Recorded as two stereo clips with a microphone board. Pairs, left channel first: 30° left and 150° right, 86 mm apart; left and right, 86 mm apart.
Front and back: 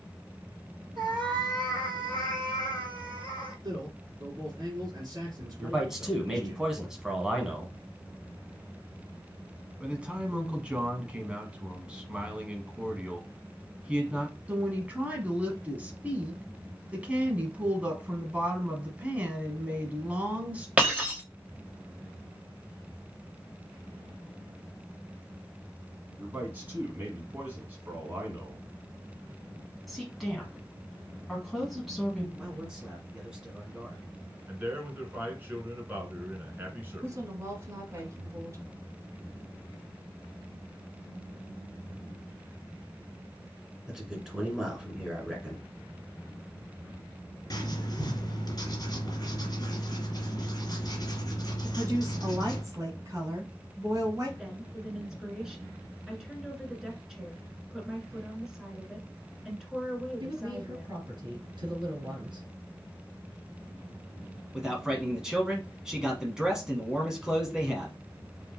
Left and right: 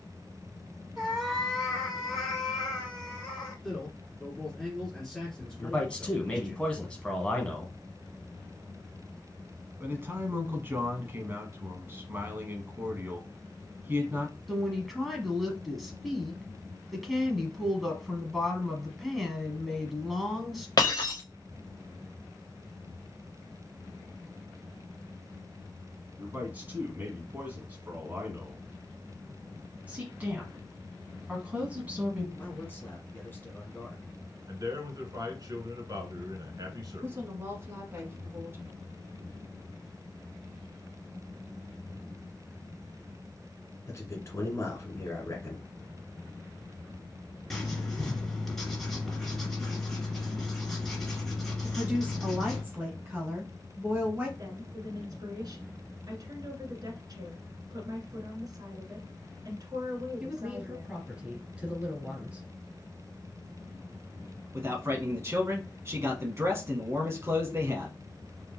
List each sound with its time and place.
1.0 s a cat meowing: straight behind, 2 m
3.6 s a man speaking: 175° left, 2 m
5.6 s a man speaking: 135° left, 1.3 m
9.8 s a man speaking: 90° right, 1.1 m
14.5 s a woman speaking: straight behind, 1.1 m
20.8 s breaking glass: 135° left, 1.6 m
26.2 s a man speaking: 120° right, 1.3 m
29.9 s a woman speaking: 55° right, 1.5 m
32.4 s a man speaking: 135° left, 1.9 m
34.5 s a man speaking: 95° right, 1.6 m
37.0 s a woman speaking: 130° right, 1.2 m
43.9 s a man speaking: 130° left, 2 m
47.5 s writing: 5° left, 1.9 m
51.6 s a woman speaking: 140° right, 1.9 m
54.4 s a woman speaking: 70° right, 1.7 m
60.2 s a woman speaking: 165° right, 2.5 m
64.5 s a man speaking: 75° right, 1.2 m